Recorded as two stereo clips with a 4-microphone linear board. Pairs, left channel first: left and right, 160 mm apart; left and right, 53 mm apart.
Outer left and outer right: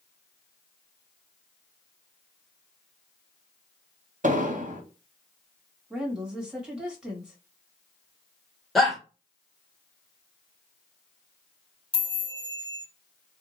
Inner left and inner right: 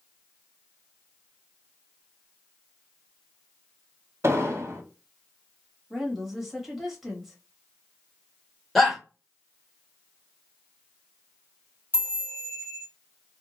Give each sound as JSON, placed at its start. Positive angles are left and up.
{"t": 4.2, "sound": "an explosion", "side_deg": -50, "distance_m": 0.8}
{"t": 5.9, "sound": "a woman speaking", "side_deg": -5, "distance_m": 1.6}
{"t": 8.8, "sound": "a shout", "side_deg": 0, "distance_m": 1.6}
{"t": 11.9, "sound": "a chime", "side_deg": 30, "distance_m": 1.8}